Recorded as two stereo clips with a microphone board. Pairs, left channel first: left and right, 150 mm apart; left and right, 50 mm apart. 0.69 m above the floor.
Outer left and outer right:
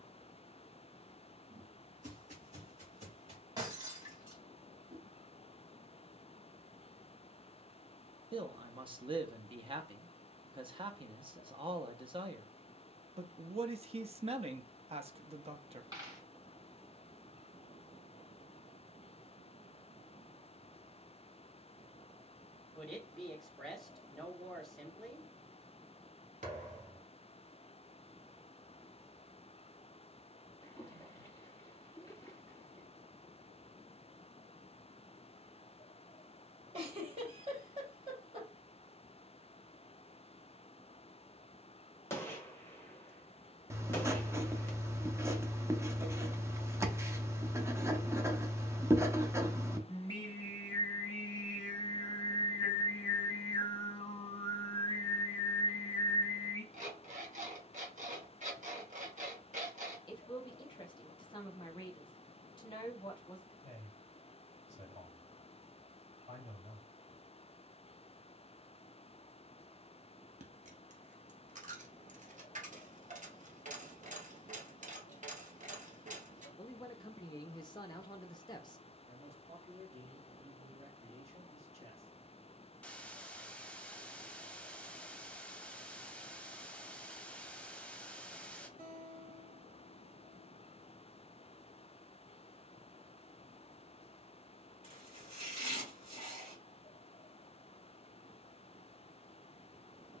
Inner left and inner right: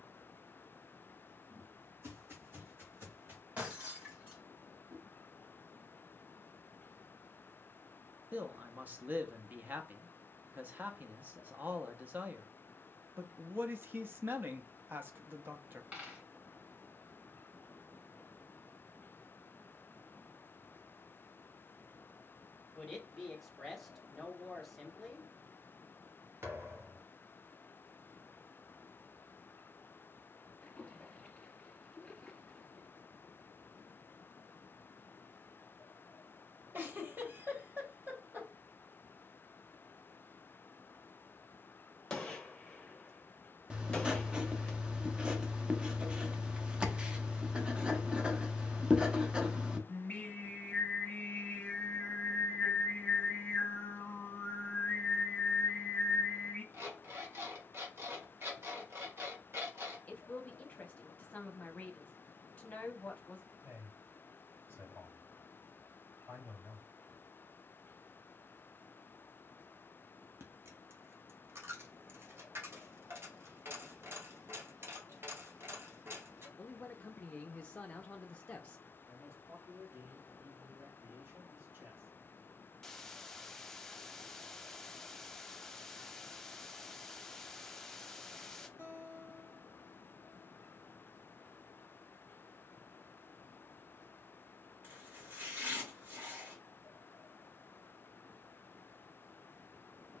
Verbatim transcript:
Still, I must live and be happy, because happiness is all I desire. But what is he smelling? Asked the doctor. Could it be expressed no more simply? It will be interesting to some of my readers to know what was... Nay, said Holmes, I know not. Only when accompanying his son out onto the steps. Their most popular game of evening recreation is chess.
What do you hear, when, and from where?
1.5 s footsteps: 55° right (ahead or behind), 1.6 m; by 3.4 s 40° right (ahead or behind), 2.5 m
3.6 s breaking glass: 25° right (ahead or behind), 2 m
4.9 s a whoosh: 70° right (ahead or behind), 1.7 m
8.3 s a man speaking: 35° right (ahead or behind), 0.7 m
13.2 s a man speaking: 40° right (ahead or behind), 0.6 m
15.9 s a dropped coin: 25° right (ahead or behind), 2.5 m
22.8 s a man speaking: centre (ahead or behind), 1.0 m
26.4 s a thud: 50° right (ahead or behind), 1.6 m
30.6 s a splash: 20° left (ahead or behind), 1.5 m
36.7 s a giggle: 40° right (ahead or behind), 2.5 m
42.1 s a gunshot: 15° left (ahead or behind), 1.1 m
43.7 s writing: 15° right (ahead or behind), 0.6 m
49.9 s singing: 30° left (ahead or behind), 0.9 m
56.7 s an alarm clock: 50° right (ahead or behind), 1.3 m
60.1 s a woman speaking: 30° left (ahead or behind), 0.9 m
63.6 s a man speaking: 40° right (ahead or behind), 3 m
70.4 s a dropped coin: 50° right (ahead or behind), 0.9 m
76.6 s a man speaking: 25° left (ahead or behind), 0.5 m
79.1 s a man speaking: 45° right (ahead or behind), 1.3 m
82.8 s a hiss: 10° left (ahead or behind), 0.5 m
88.8 s a guitar: 60° right (ahead or behind), 2.0 m
94.8 s chopping: 40° right (ahead or behind), 2.5 m